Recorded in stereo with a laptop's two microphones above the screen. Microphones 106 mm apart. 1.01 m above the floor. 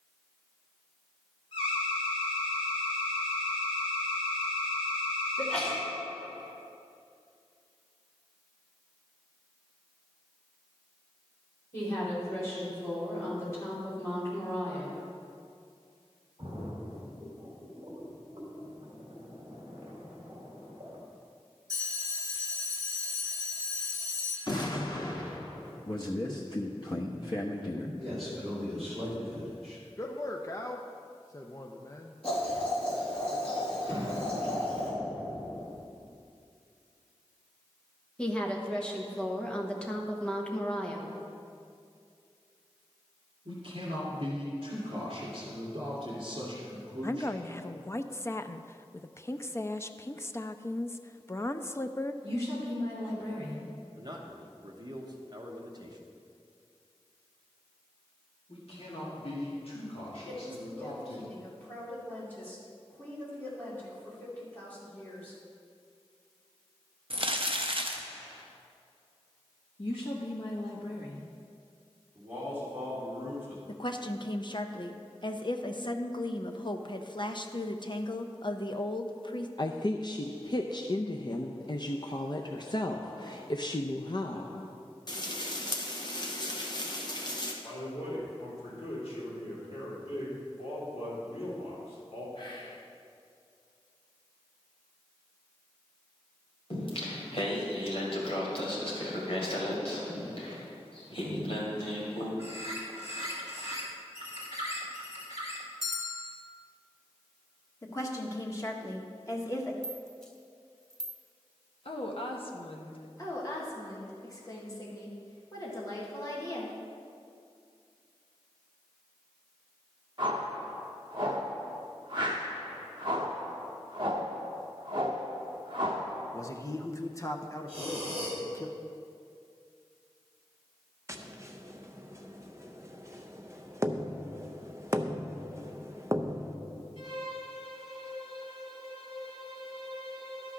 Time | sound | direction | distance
1.5 | an alarm | 50° left (ahead or behind) | 3.5 m
5.4 | a sneeze | 10° left (ahead or behind) | 2 m
11.7 | a woman speaking | 25° left (ahead or behind) | 3 m
16.4 | a splash | 45° right (ahead or behind) | 2.5 m
21.7 | a bell | 35° right (ahead or behind) | 2 m
24.5 | an explosion | 40° left (ahead or behind) | 1.3 m
25.9 | a man speaking | 45° left (ahead or behind) | 1.0 m
28.0 | a man speaking | centre (ahead or behind) | 2.5 m
30.0 | a man speaking | 30° left (ahead or behind) | 0.6 m
32.2 | boiling | 10° left (ahead or behind) | 4 m
33.9 | an explosion | 35° right (ahead or behind) | 2.5 m
38.2 | a woman speaking | 10° left (ahead or behind) | 1.0 m
43.5 | a man speaking | 55° right (ahead or behind) | 2.5 m
47.0 | a woman speaking | 25° left (ahead or behind) | 0.5 m
52.2 | a woman speaking | 30° left (ahead or behind) | 2.5 m
54.0 | a man speaking | 40° right (ahead or behind) | 1.0 m
58.5 | a man speaking | 65° left (ahead or behind) | 2.5 m
60.3 | a woman speaking | 15° left (ahead or behind) | 2.5 m
67.1 | crumpling | 55° right (ahead or behind) | 0.7 m
69.8 | a woman speaking | 60° left (ahead or behind) | 1.3 m
72.2 | a man speaking | 20° right (ahead or behind) | 3 m
73.7 | a woman speaking | 45° left (ahead or behind) | 0.6 m
79.6 | a woman speaking | 45° left (ahead or behind) | 0.6 m
85.1 | frying | 45° left (ahead or behind) | 1.1 m
87.6 | a man speaking | 75° left (ahead or behind) | 4 m
92.3 | whispering | 45° left (ahead or behind) | 1.1 m
96.7 | singing | 65° left (ahead or behind) | 2 m
102.4 | a bird | 85° left | 2.5 m
105.8 | a bell | 45° left (ahead or behind) | 1.6 m
107.8 | a woman speaking | 30° left (ahead or behind) | 1.5 m
109.8 | a rattle | 5° left (ahead or behind) | 1.1 m
111.8 | a woman speaking | 60° left (ahead or behind) | 1.0 m
113.2 | a woman speaking | 30° left (ahead or behind) | 1.4 m
120.2 | a whoosh | 45° right (ahead or behind) | 1.2 m
126.3 | a man speaking | 30° left (ahead or behind) | 0.7 m
127.7 | breathing | 10° right (ahead or behind) | 3.5 m
131.1 | tapping | 25° right (ahead or behind) | 0.5 m
137.0 | a violin | 55° left (ahead or behind) | 1.7 m